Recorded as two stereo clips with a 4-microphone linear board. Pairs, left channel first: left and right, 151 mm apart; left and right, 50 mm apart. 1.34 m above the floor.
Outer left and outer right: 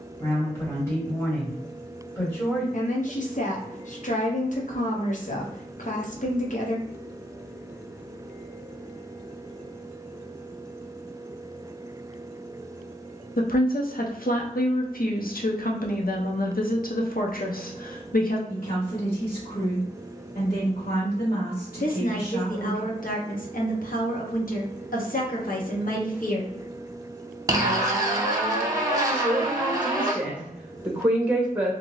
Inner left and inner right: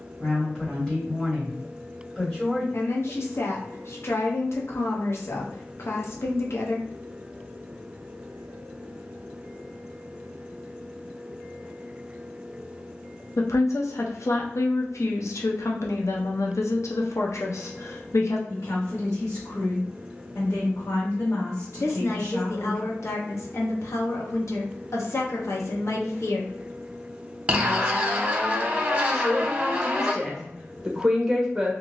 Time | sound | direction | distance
0.2 | a woman speaking | 20° left (ahead or behind) | 1.5 m
2.7 | a woman speaking | 60° left (ahead or behind) | 0.6 m
13.4 | a woman speaking | 75° left (ahead or behind) | 0.6 m
18.5 | a woman speaking | 70° left (ahead or behind) | 1.3 m
21.8 | a woman speaking | 70° left (ahead or behind) | 0.9 m
27.5 | a zipper | 25° right (ahead or behind) | 0.8 m
29.1 | a man speaking | 10° right (ahead or behind) | 1.0 m